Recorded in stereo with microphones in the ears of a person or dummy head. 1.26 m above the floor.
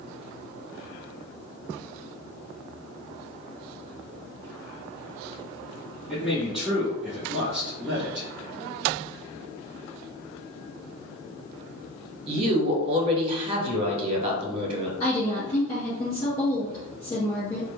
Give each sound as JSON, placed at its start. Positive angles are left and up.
{"t": 6.1, "sound": "a man speaking", "side_deg": 0, "distance_m": 1.2}
{"t": 12.3, "sound": "a woman speaking", "side_deg": -30, "distance_m": 1.5}
{"t": 15.0, "sound": "a woman speaking", "side_deg": 25, "distance_m": 1.7}